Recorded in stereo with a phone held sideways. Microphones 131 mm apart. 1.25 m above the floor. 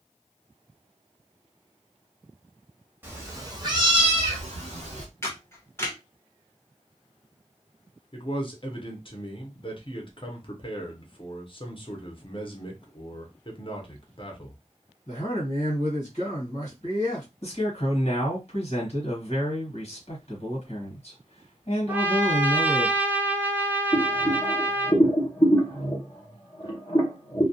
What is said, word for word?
It was evident to me that he had come prepared for some sort of mesmic or hypnotic battle. The hunter man with his gun must be it. The Scarecrow now presented a very respectable appearance, and although in no way...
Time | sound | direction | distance
3.0 | a cat meowing | 15° right (ahead or behind) | 0.8 m
5.2 | a camera shutter | 20° left (ahead or behind) | 0.9 m
8.1 | a man speaking | 40° left (ahead or behind) | 0.7 m
15.1 | a man speaking | 60° left (ahead or behind) | 1.2 m
17.4 | a man speaking | 60° left (ahead or behind) | 1.2 m
21.9 | a trumpet | 15° right (ahead or behind) | 0.5 m
23.9 | boiling | 35° left (ahead or behind) | 1.0 m